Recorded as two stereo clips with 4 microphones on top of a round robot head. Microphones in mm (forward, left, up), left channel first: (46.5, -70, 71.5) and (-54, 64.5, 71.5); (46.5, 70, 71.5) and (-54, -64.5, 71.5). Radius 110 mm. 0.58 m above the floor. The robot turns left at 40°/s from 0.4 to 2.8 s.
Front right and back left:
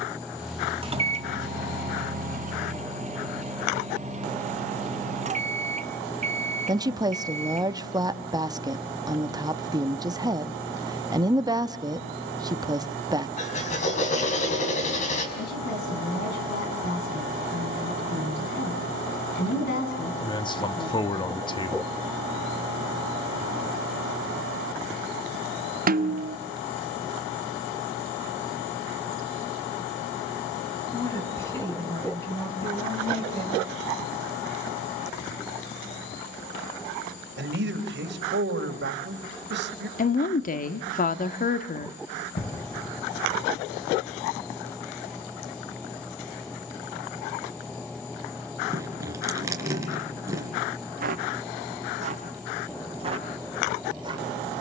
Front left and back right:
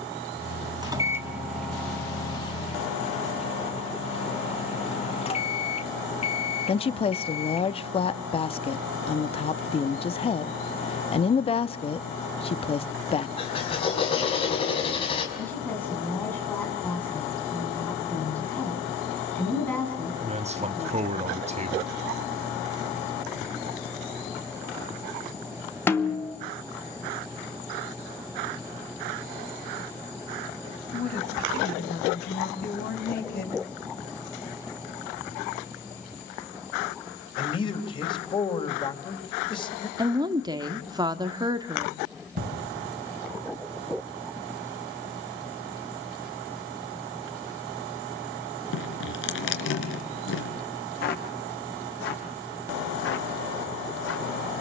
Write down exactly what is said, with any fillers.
Then she placed a large flat basket on the top of the image's head, and in the basket she placed back. And then slumped forward on the table. And neither takes forward or backward. And one day, Father heard her.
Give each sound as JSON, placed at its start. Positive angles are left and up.
{"t": 0.8, "sound": "a microwave", "azimuth_deg": 175, "distance_m": 1.1}
{"t": 6.7, "sound": "a woman speaking", "azimuth_deg": 75, "distance_m": 1.1}
{"t": 13.4, "sound": "a drill", "azimuth_deg": -5, "distance_m": 5.0}
{"t": 15.4, "sound": "a woman speaking", "azimuth_deg": -25, "distance_m": 7.5}
{"t": 20.2, "sound": "a man speaking", "azimuth_deg": -100, "distance_m": 1.2}
{"t": 25.9, "sound": "a snare drum", "azimuth_deg": 130, "distance_m": 1.7}
{"t": 30.9, "sound": "a woman speaking", "azimuth_deg": 20, "distance_m": 6.0}
{"t": 37.4, "sound": "a man speaking", "azimuth_deg": 115, "distance_m": 2.5}
{"t": 40.0, "sound": "a woman speaking", "azimuth_deg": -65, "distance_m": 1.5}
{"t": 42.4, "sound": "an explosion", "azimuth_deg": -90, "distance_m": 4.0}
{"t": 48.7, "sound": "dripping", "azimuth_deg": 55, "distance_m": 2.5}
{"t": 51.0, "sound": "footsteps", "azimuth_deg": 85, "distance_m": 4.0}